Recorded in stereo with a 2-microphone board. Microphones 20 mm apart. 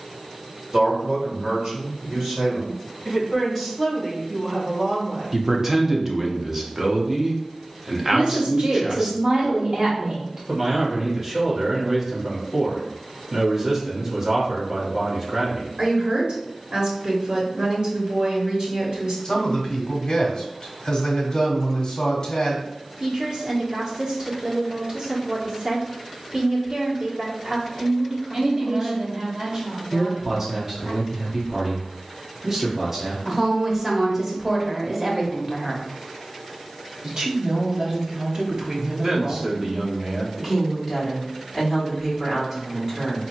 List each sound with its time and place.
0.7 s a man speaking: 60° right (ahead or behind), 2 m
3.0 s a woman speaking: 15° right (ahead or behind), 2 m
5.3 s a man speaking: 20° right (ahead or behind), 0.7 m
8.1 s a woman speaking: 60° right (ahead or behind), 1.6 m
10.5 s a man speaking: 40° right (ahead or behind), 2 m
15.8 s a woman speaking: 55° right (ahead or behind), 1.5 m
19.2 s a man speaking: 45° left (ahead or behind), 1.4 m
23.0 s a woman speaking: 40° right (ahead or behind), 1.5 m
28.3 s a woman speaking: 35° right (ahead or behind), 1.0 m
29.9 s a man speaking: 15° right (ahead or behind), 0.9 m
33.2 s a woman speaking: 15° right (ahead or behind), 1.0 m
37.0 s a woman speaking: 35° right (ahead or behind), 1.0 m
39.0 s a man speaking: 35° right (ahead or behind), 0.9 m
40.4 s a woman speaking: 10° right (ahead or behind), 1.8 m